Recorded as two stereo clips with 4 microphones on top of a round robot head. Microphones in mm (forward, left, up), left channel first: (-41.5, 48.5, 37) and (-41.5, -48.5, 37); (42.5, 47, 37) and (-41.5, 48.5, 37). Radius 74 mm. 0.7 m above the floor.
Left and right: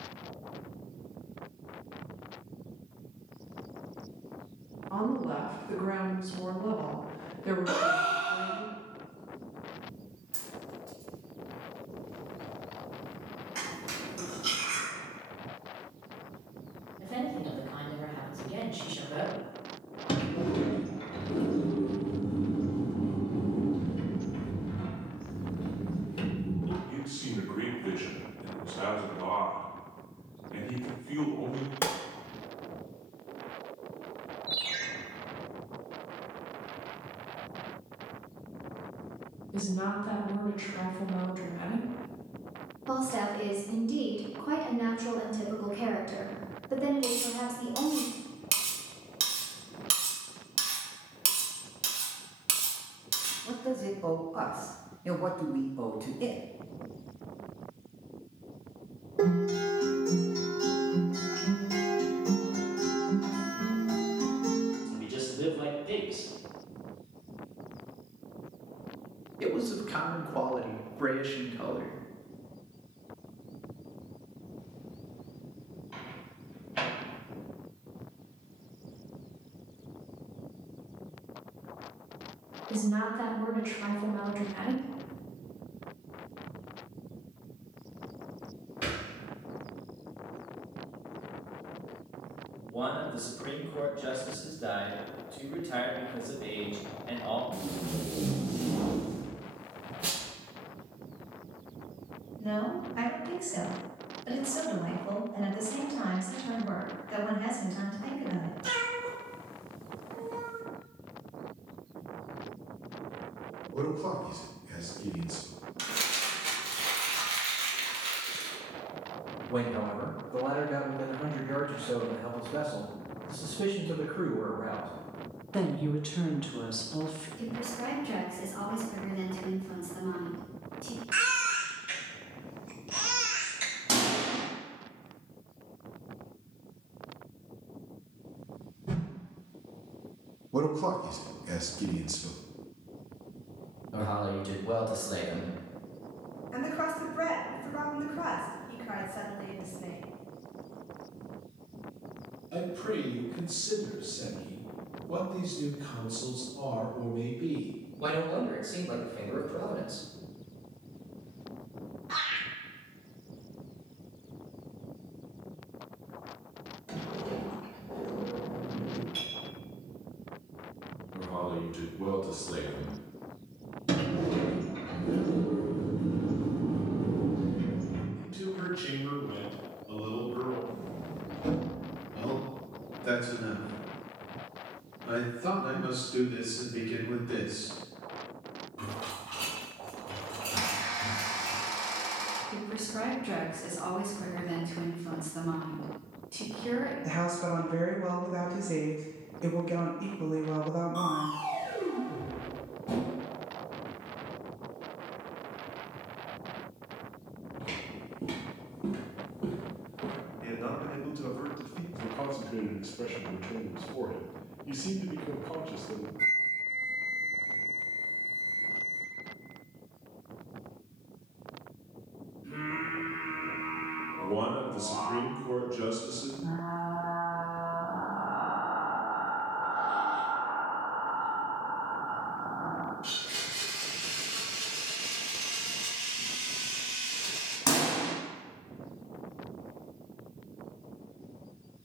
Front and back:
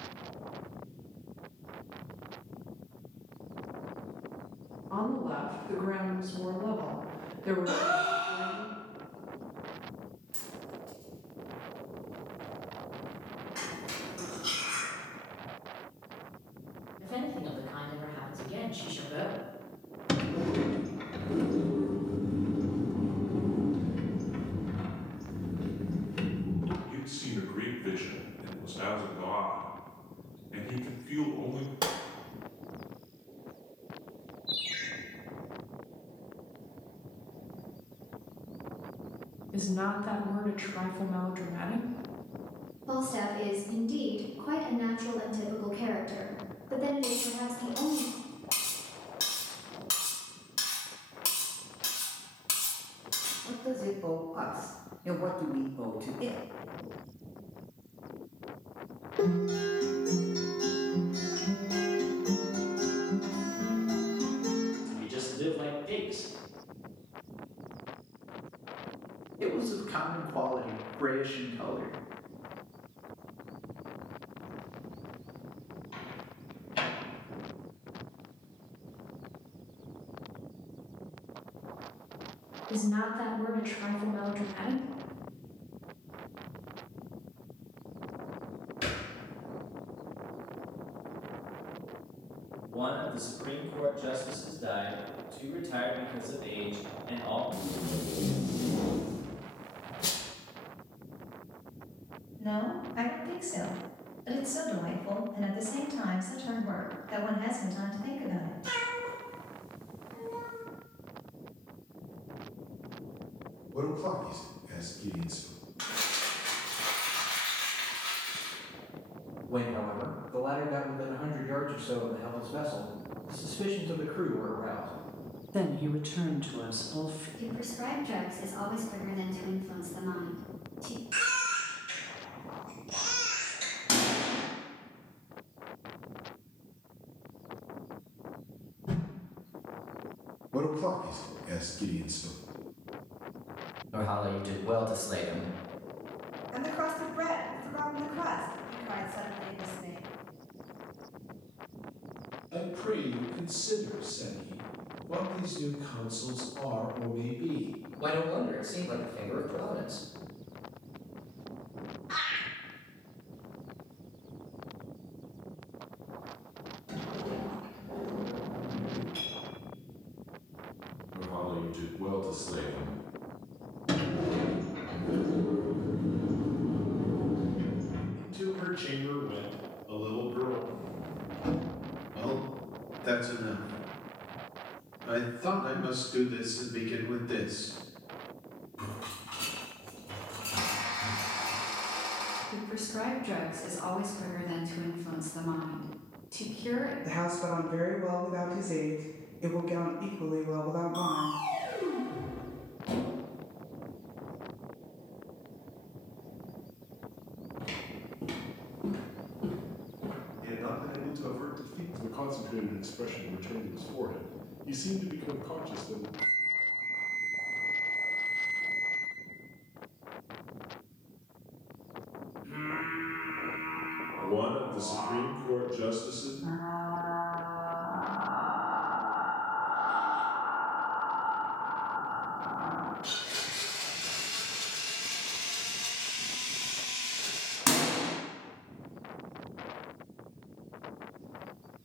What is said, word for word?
On the left, the ground was more level. There were If anything of the kind ever happens again, she shall go. He'd seen a great vision, and it was as a god, and he could feel only Is not that word a trifle melodramatic? Falstaff is, indeed, quite a natural and typical character, but then it is perhaps the only... What does it owe us, and what do we owe to it? We just live like pigs. It was of common quality, grayish in color. Is not that word a trifle melodramatic? One of the Supreme Court justices died, two retired because of age, and all... No, I don't think so. But it's so delightful, and at the same time such hard work, that one hasn't time to think about it. What o'clock is it? Asked Gideon Spilett. When, however, the latter got within a hundred yards or so of the helpless vessel, the suspicions of the crew were aroused. Then he returned to us, all free. To prescribe drugs is always quicker than to influence the mind. To What o'clock is it? Asked Gideon Spilett. Norhala, you did well to slay them. And the crust of bread, what's wrong with the crust? He cried suddenly in dismay. I pray you consider, said he, what these new councils are or may be. Why, no wonder, it seemed like a finger of Providence. Norhala, you did well to slay them. Into her chamber went a little girl. Well, that's enough. I thought I must do this and begin with this. To prescribe drugs is always quicker than to influence the mind. To cure it. The house got on very well without his aid. It will get on equally well without mine. He had not been able to avert defeat through a concentrated expression returning his forehead. He seemed to become conscious that one of the Supreme Court justices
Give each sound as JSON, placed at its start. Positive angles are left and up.
{"t": 4.9, "sound": "a woman speaking", "azimuth_deg": -130, "distance_m": 0.8}
{"t": 7.7, "sound": "a gasp", "azimuth_deg": 180, "distance_m": 1.1}
{"t": 10.3, "sound": "a dropped coin", "azimuth_deg": -140, "distance_m": 0.7}
{"t": 13.6, "sound": "cutlery clinking", "azimuth_deg": -85, "distance_m": 1.2}
{"t": 17.0, "sound": "a woman speaking", "azimuth_deg": -115, "distance_m": 1.4}
{"t": 20.1, "sound": "a sliding door", "azimuth_deg": 85, "distance_m": 0.5}
{"t": 26.9, "sound": "a man speaking", "azimuth_deg": -60, "distance_m": 1.3}
{"t": 31.8, "sound": "a gunshot", "azimuth_deg": 160, "distance_m": 0.5}
{"t": 34.5, "sound": "a ringtone", "azimuth_deg": -90, "distance_m": 1.1}
{"t": 39.5, "sound": "a woman speaking", "azimuth_deg": 70, "distance_m": 0.6}
{"t": 42.9, "sound": "a woman speaking", "azimuth_deg": -140, "distance_m": 1.1}
{"t": 47.0, "sound": "cutlery clinking", "azimuth_deg": -65, "distance_m": 0.5}
{"t": 53.4, "sound": "a man speaking", "azimuth_deg": -135, "distance_m": 0.5}
{"t": 59.2, "sound": "a guitar", "azimuth_deg": -35, "distance_m": 1.7}
{"t": 64.8, "sound": "a man speaking", "azimuth_deg": -80, "distance_m": 1.8}
{"t": 69.4, "sound": "a man speaking", "azimuth_deg": -175, "distance_m": 0.7}
{"t": 75.9, "sound": "a microwave", "azimuth_deg": -5, "distance_m": 0.7}
{"t": 82.7, "sound": "a woman speaking", "azimuth_deg": -55, "distance_m": 0.7}
{"t": 88.8, "sound": "a thud", "azimuth_deg": -10, "distance_m": 0.6}
{"t": 92.7, "sound": "a man speaking", "azimuth_deg": -165, "distance_m": 1.4}
{"t": 97.5, "sound": "tape being pulled", "azimuth_deg": -15, "distance_m": 0.5}
{"t": 102.4, "sound": "a woman speaking", "azimuth_deg": -95, "distance_m": 2.0}
{"t": 108.6, "sound": "a cat meowing", "azimuth_deg": -125, "distance_m": 0.7}
{"t": 113.7, "sound": "a man speaking", "azimuth_deg": -65, "distance_m": 1.7}
{"t": 115.8, "sound": "crumpling", "azimuth_deg": -95, "distance_m": 0.6}
{"t": 119.5, "sound": "a man speaking", "azimuth_deg": -120, "distance_m": 0.8}
{"t": 125.5, "sound": "a woman speaking", "azimuth_deg": 155, "distance_m": 0.6}
{"t": 127.4, "sound": "a woman speaking", "azimuth_deg": -155, "distance_m": 1.2}
{"t": 131.1, "sound": "a baby crying", "azimuth_deg": -165, "distance_m": 0.6}
{"t": 133.9, "sound": "a pop", "azimuth_deg": -45, "distance_m": 1.4}
{"t": 138.9, "sound": "a whoosh", "azimuth_deg": -50, "distance_m": 1.4}
{"t": 140.5, "sound": "a man speaking", "azimuth_deg": -120, "distance_m": 0.5}
{"t": 143.9, "sound": "a man speaking", "azimuth_deg": 120, "distance_m": 0.8}
{"t": 146.5, "sound": "a woman speaking", "azimuth_deg": 150, "distance_m": 0.9}
{"t": 152.5, "sound": "a man speaking", "azimuth_deg": -75, "distance_m": 1.5}
{"t": 158.0, "sound": "a man speaking", "azimuth_deg": -40, "distance_m": 1.7}
{"t": 162.1, "sound": "laughter", "azimuth_deg": -85, "distance_m": 1.9}
{"t": 166.9, "sound": "a sliding door", "azimuth_deg": -155, "distance_m": 1.2}
{"t": 169.1, "sound": "a clink", "azimuth_deg": -65, "distance_m": 1.5}
{"t": 171.1, "sound": "a man speaking", "azimuth_deg": -170, "distance_m": 1.7}
{"t": 173.9, "sound": "a sliding door", "azimuth_deg": -85, "distance_m": 1.2}
{"t": 178.1, "sound": "a man speaking", "azimuth_deg": -130, "distance_m": 1.2}
{"t": 180.7, "sound": "a sliding door", "azimuth_deg": -95, "distance_m": 1.7}
{"t": 182.1, "sound": "a man speaking", "azimuth_deg": -85, "distance_m": 1.5}
{"t": 188.8, "sound": "a rattle", "azimuth_deg": -50, "distance_m": 1.7}
{"t": 190.6, "sound": "a squeak", "azimuth_deg": -130, "distance_m": 1.1}
{"t": 192.5, "sound": "a woman speaking", "azimuth_deg": -30, "distance_m": 0.6}
{"t": 197.0, "sound": "a woman speaking", "azimuth_deg": -130, "distance_m": 0.6}
{"t": 200.9, "sound": "crushing", "azimuth_deg": 20, "distance_m": 0.5}
{"t": 207.6, "sound": "footsteps", "azimuth_deg": -20, "distance_m": 0.7}
{"t": 210.4, "sound": "a man speaking", "azimuth_deg": 165, "distance_m": 0.8}
{"t": 211.9, "sound": "a man speaking", "azimuth_deg": 15, "distance_m": 0.7}
{"t": 216.2, "sound": "a flute", "azimuth_deg": -95, "distance_m": 1.9}
{"t": 222.4, "sound": "singing", "azimuth_deg": 130, "distance_m": 0.9}
{"t": 224.2, "sound": "a man speaking", "azimuth_deg": -140, "distance_m": 1.0}
{"t": 226.4, "sound": "frying", "azimuth_deg": -60, "distance_m": 1.5}
{"t": 233.0, "sound": "a blender", "azimuth_deg": -90, "distance_m": 1.9}
{"t": 237.7, "sound": "a pop", "azimuth_deg": 85, "distance_m": 1.2}